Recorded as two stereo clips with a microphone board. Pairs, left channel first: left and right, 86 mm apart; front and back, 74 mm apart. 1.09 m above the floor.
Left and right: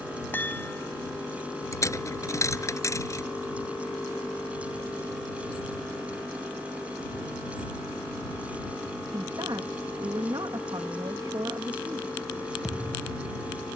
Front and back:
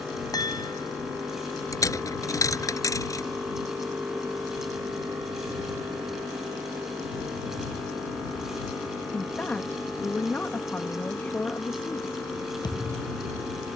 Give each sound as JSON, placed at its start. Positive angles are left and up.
{"t": 0.3, "sound": "a chime", "azimuth_deg": 25}
{"t": 1.7, "sound": "a dropped coin", "azimuth_deg": 40}
{"t": 9.1, "sound": "a woman speaking", "azimuth_deg": -65}
{"t": 12.6, "sound": "a thud", "azimuth_deg": -5}